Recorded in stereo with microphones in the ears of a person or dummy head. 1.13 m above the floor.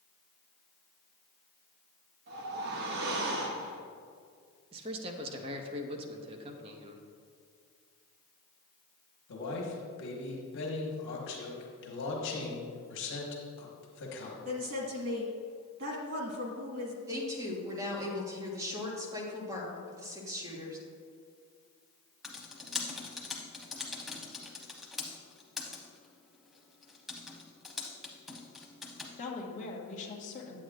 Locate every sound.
2.3 s a whoosh: 60° right (ahead or behind), 1.0 m
4.7 s a man speaking: 30° right (ahead or behind), 0.7 m
9.3 s a man speaking: 60° left (ahead or behind), 1.4 m
14.4 s a woman speaking: 60° right (ahead or behind), 1.5 m
17.1 s a woman speaking: 20° right (ahead or behind), 1.5 m
22.2 s typing on a keyboard: centre (ahead or behind), 0.9 m
29.2 s a woman speaking: 35° left (ahead or behind), 1.3 m